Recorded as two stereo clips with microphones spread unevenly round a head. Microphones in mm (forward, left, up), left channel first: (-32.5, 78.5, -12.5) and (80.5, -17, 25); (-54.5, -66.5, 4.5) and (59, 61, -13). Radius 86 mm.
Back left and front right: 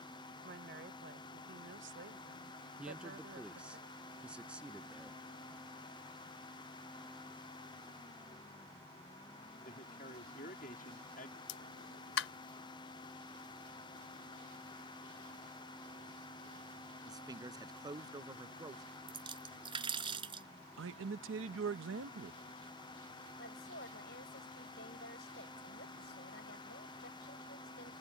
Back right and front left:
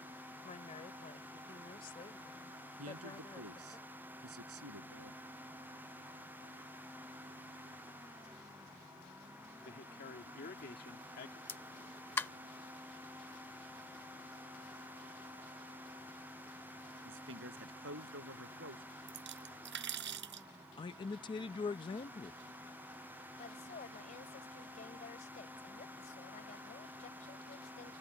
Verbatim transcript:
My married life will be no slavery. He entered the police. He succeeded there. They carry irrigation, agriculture. His fingers had closed over her throat. I imitated your example.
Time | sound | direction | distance
0.4 | a woman speaking | 80° right | ?
2.8 | a man speaking | 45° left | ?
9.7 | a man speaking | 175° right | ?
11.5 | a pop | 150° left | ?
17.1 | a man speaking | 25° left | ?
19.1 | a splash | 20° left | ?
20.8 | a man speaking | 65° right | ?
23.4 | a woman speaking | 175° left | ?